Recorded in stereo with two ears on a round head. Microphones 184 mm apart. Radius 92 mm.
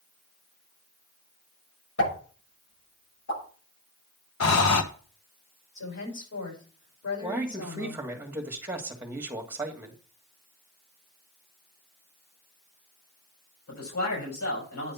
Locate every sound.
2.0 s a pop: 85° left, 7 m
4.4 s breathing: 90° left, 1.0 m
5.8 s a woman speaking: 85° left, 6 m
7.2 s a man speaking: 10° right (ahead or behind), 1.5 m
13.7 s a man speaking: 85° left, 5 m